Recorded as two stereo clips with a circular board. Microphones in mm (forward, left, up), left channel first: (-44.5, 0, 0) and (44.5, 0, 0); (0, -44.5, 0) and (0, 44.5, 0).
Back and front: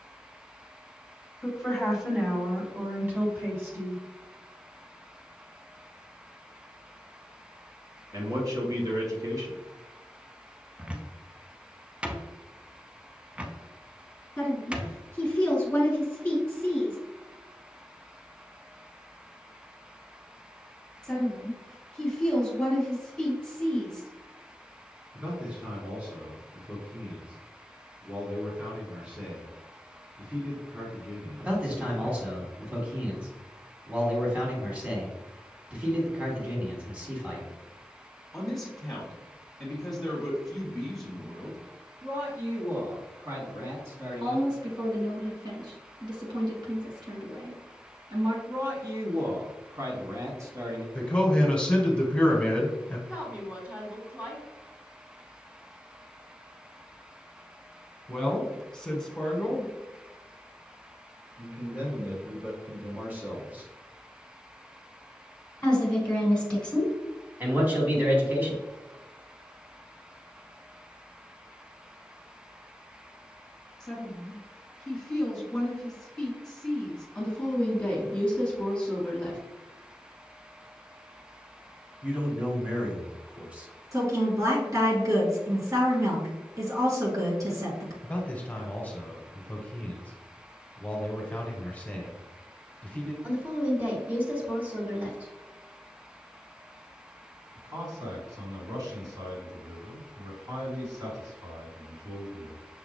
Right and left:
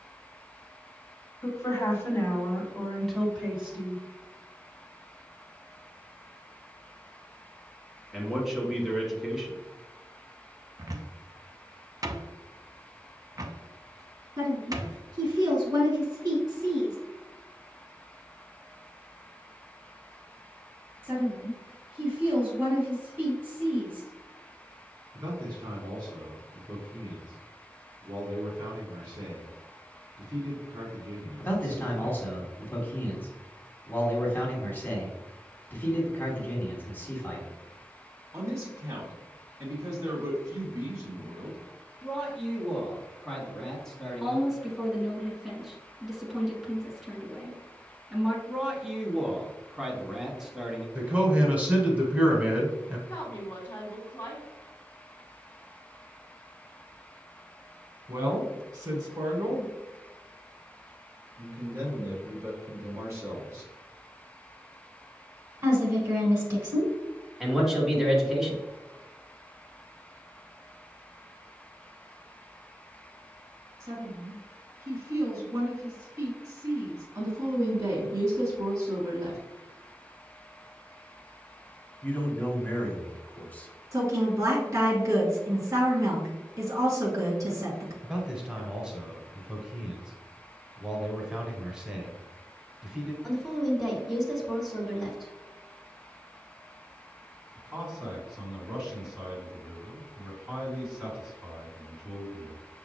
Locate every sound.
1.4 s a woman speaking: 90° right, 1.7 m; by 4.0 s 40° left, 1.6 m
8.1 s a man speaking: 5° left, 1.3 m
10.8 s a cupboard door: 70° left, 0.5 m
14.4 s a woman speaking: 115° left, 1.9 m
21.0 s a woman speaking: 115° left, 1.7 m
25.1 s a man speaking: 70° left, 1.5 m
31.4 s a man speaking: 60° right, 1.6 m
38.3 s a man speaking: 95° left, 1.9 m
42.0 s a man speaking: 15° right, 1.7 m
44.2 s a woman speaking: 5° left, 1.7 m
48.5 s a man speaking: 10° left, 1.1 m
51.0 s a man speaking: 125° left, 1.1 m
53.1 s a woman speaking: 55° right, 1.5 m
58.1 s a man speaking: 100° left, 1.4 m
61.4 s a man speaking: 60° left, 1.9 m
65.6 s a woman speaking: 110° left, 1.3 m
67.4 s a man speaking: 15° left, 1.5 m
73.8 s a woman speaking: 100° left, 1.9 m
77.2 s a woman speaking: 110° left, 2 m
82.0 s a man speaking: 55° right, 1.1 m
83.9 s a woman speaking: 45° left, 2.0 m
88.0 s a man speaking: 155° left, 1.1 m
93.2 s a woman speaking: 15° left, 1.6 m
97.5 s a man speaking: 15° left, 2.5 m